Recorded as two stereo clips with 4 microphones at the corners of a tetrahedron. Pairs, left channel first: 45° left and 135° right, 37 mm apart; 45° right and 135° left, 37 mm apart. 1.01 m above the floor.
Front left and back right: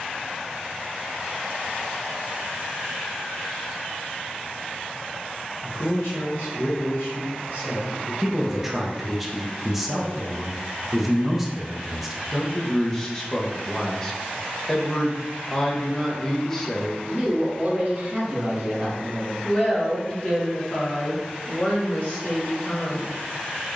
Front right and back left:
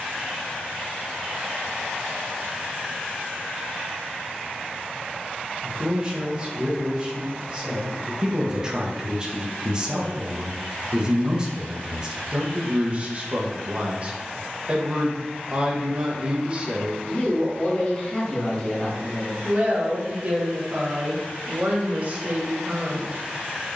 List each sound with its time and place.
5.6 s a man speaking: 60° left, 1.3 m
8.2 s a man speaking: 150° left, 0.5 m
12.3 s a man speaking: 115° left, 0.7 m
17.0 s a woman speaking: 90° right, 1.6 m
19.4 s a woman speaking: 95° left, 1.0 m